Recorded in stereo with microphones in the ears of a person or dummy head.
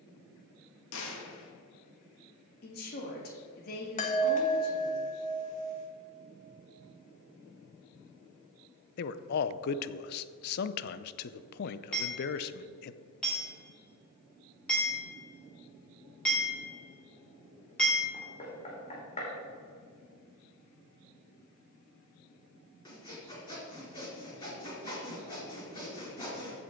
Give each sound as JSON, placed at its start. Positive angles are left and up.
{"t": 0.9, "sound": "a gunshot", "side_deg": 80, "distance_m": 2.0}
{"t": 2.6, "sound": "a woman speaking", "side_deg": 50, "distance_m": 2.5}
{"t": 4.0, "sound": "a chime", "side_deg": 40, "distance_m": 1.4}
{"t": 9.0, "sound": "a man speaking", "side_deg": 50, "distance_m": 0.6}
{"t": 11.9, "sound": "hammering", "side_deg": 5, "distance_m": 3.0}
{"t": 18.1, "sound": "knocking", "side_deg": 45, "distance_m": 3.0}
{"t": 22.9, "sound": "sawing", "side_deg": 30, "distance_m": 3.5}